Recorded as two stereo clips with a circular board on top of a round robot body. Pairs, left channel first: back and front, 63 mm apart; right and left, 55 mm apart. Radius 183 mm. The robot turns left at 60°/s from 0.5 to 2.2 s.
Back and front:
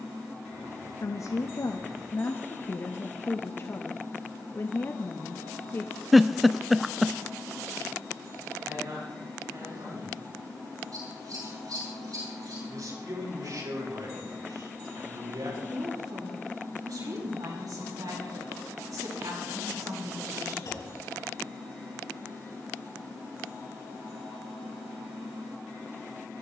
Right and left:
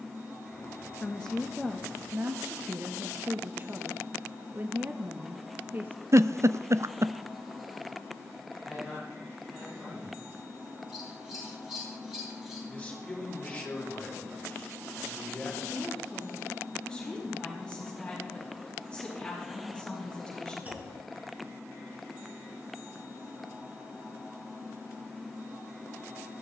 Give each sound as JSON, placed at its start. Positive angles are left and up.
{"t": 1.0, "sound": "a woman speaking", "azimuth_deg": -150, "distance_m": 1.2}
{"t": 6.1, "sound": "a giggle", "azimuth_deg": 90, "distance_m": 0.6}
{"t": 8.6, "sound": "a man speaking", "azimuth_deg": 5, "distance_m": 8.0}
{"t": 10.9, "sound": "scissors", "azimuth_deg": 5, "distance_m": 8.0}
{"t": 12.7, "sound": "a man speaking", "azimuth_deg": -15, "distance_m": 6.5}
{"t": 15.6, "sound": "a woman speaking", "azimuth_deg": -15, "distance_m": 5.0}
{"t": 20.6, "sound": "a clunk", "azimuth_deg": 150, "distance_m": 6.5}